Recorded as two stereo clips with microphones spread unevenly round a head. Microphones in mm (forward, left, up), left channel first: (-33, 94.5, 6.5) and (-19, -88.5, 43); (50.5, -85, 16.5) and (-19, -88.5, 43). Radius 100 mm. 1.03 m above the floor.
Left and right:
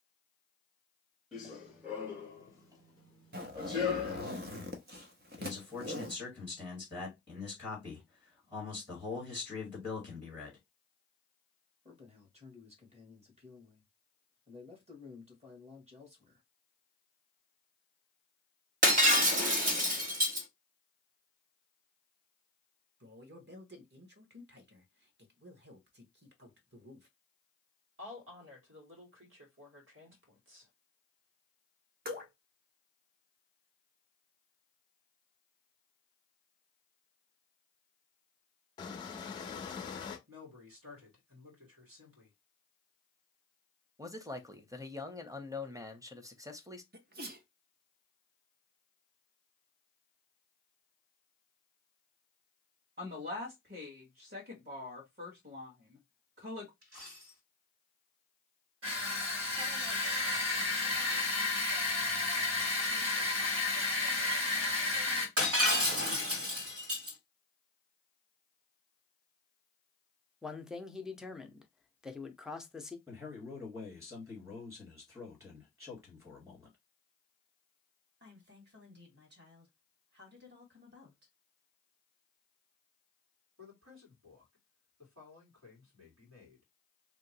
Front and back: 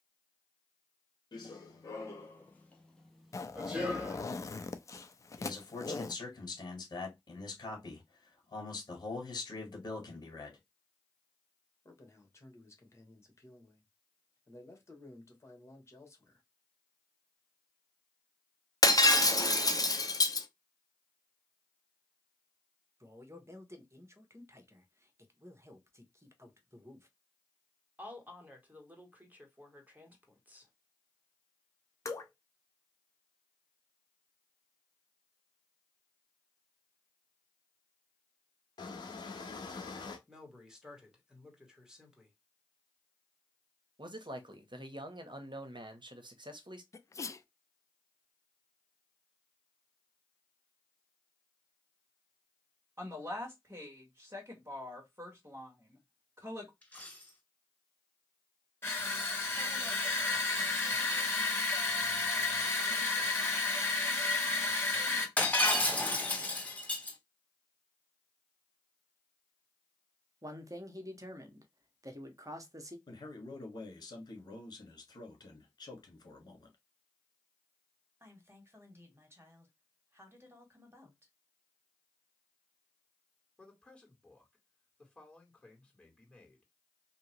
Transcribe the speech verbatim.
It is a fortunate circumstance that, in this copy, almost the whole history of the bill can be read. Torpenhow turned to his companions appealingly, and they left the room to find lunch elsewhere. Draw your belt an inch or two tighter. It will help to keep out the wolf. All honor to the little creature for her transports. Melbury started and looked at her simply. Was it likely that a young and unknown man should have successfully... On the last page, second bar, first line, Culloch... One thing he determined, that he would cross the sea. When Harry rode away, something rose in his throat and choked him for a moment. I am thankful indeed, my child. How did it all come about? For the present book, the following claims may be made.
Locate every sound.
1.3 s running footsteps: 10° right, 1.2 m; by 4.2 s 135° right, 1.6 m
3.3 s a zipper: 55° right, 0.6 m
5.4 s a man speaking: 15° right, 1.7 m
11.8 s a man speaking: 25° right, 1.6 m
18.8 s breaking glass: 40° right, 0.7 m
23.0 s a man speaking: 120° right, 1.2 m
28.0 s a woman speaking: 105° right, 1.7 m
32.0 s dripping: 40° right, 1.1 m
38.8 s a squeak: 20° left, 0.6 m
40.3 s a man speaking: 90° right, 1.9 m
44.0 s a man speaking: 165° right, 0.8 m
46.9 s a sneeze: 40° right, 0.6 m
53.0 s a woman speaking: 125° right, 1.4 m
56.8 s a dropped coin: 70° right, 2.5 m
58.8 s crushing: 60° right, 2 m
65.4 s breaking glass: 70° right, 2.5 m
70.4 s a man speaking: 165° left, 0.6 m
73.1 s a man speaking: 10° right, 1.8 m
78.2 s a woman speaking: 120° right, 1.9 m
83.6 s a man speaking: 70° right, 2 m